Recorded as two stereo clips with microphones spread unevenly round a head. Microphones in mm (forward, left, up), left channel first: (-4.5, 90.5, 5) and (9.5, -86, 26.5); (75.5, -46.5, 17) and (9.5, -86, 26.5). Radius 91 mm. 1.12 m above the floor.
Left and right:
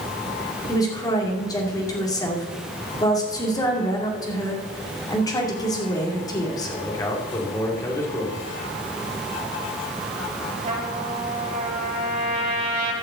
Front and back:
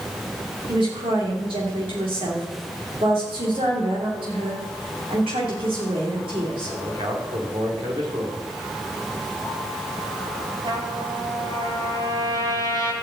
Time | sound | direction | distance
0.7 | a woman speaking | 165° left | 2.5 m
6.6 | a man speaking | 170° left | 2.5 m
10.6 | a trumpet | 140° right | 4.5 m